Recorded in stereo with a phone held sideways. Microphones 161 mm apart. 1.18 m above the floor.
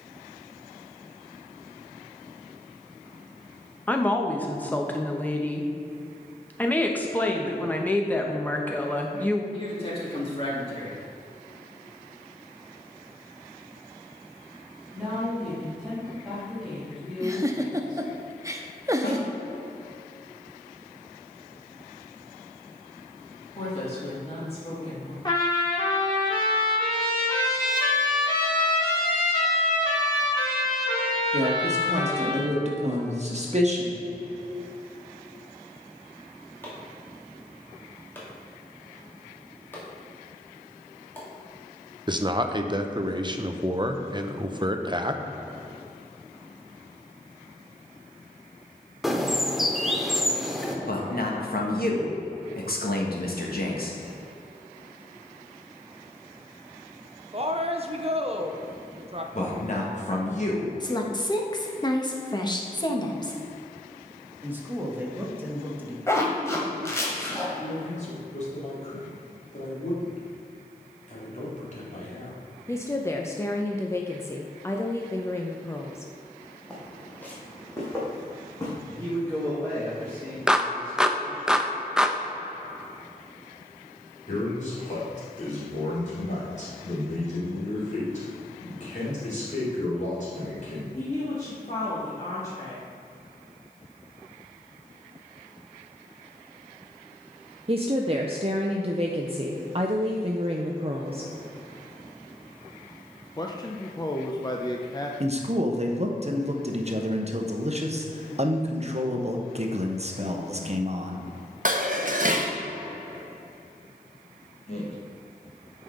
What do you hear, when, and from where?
3.9 s a woman speaking: 10° left (ahead or behind), 1.0 m
9.5 s a man speaking: 35° left (ahead or behind), 3 m
14.9 s a woman speaking: 5° right (ahead or behind), 2.5 m
17.2 s a giggle: 20° right (ahead or behind), 0.6 m
19.0 s a snare drum: 85° left, 2 m
23.6 s a woman speaking: 40° left (ahead or behind), 3 m
25.2 s a trumpet: 25° left (ahead or behind), 1.6 m
31.3 s a woman speaking: 45° right (ahead or behind), 1.4 m
36.6 s chopping: 10° left (ahead or behind), 2 m
42.1 s a man speaking: 30° right (ahead or behind), 0.6 m
49.0 s a bird: centre (ahead or behind), 0.8 m
50.9 s a man speaking: 70° left (ahead or behind), 1.5 m
57.3 s a woman speaking: 40° right (ahead or behind), 0.7 m
59.3 s a man speaking: 50° left (ahead or behind), 1.4 m
60.8 s a woman speaking: 25° left (ahead or behind), 1.0 m
64.4 s a man speaking: 10° right (ahead or behind), 1.3 m
66.1 s a zipper: 15° left (ahead or behind), 1.7 m
67.6 s a man speaking: 45° left (ahead or behind), 2.5 m
72.7 s a woman speaking: 15° left (ahead or behind), 0.5 m
76.7 s footsteps: 5° left (ahead or behind), 2 m; by 78.7 s 20° left (ahead or behind), 3.5 m
78.9 s a man speaking: 20° left (ahead or behind), 1.6 m
80.5 s a clap: 5° right (ahead or behind), 0.5 m
84.3 s a man speaking: 50° left (ahead or behind), 3 m
90.9 s a woman speaking: 45° left (ahead or behind), 2.0 m
97.7 s a woman speaking: 35° right (ahead or behind), 0.6 m
103.4 s a man speaking: 25° left (ahead or behind), 0.6 m
105.2 s a man speaking: 40° right (ahead or behind), 0.8 m
111.7 s dishes clattering: 55° right (ahead or behind), 0.8 m
114.7 s a man speaking: 40° left (ahead or behind), 1.6 m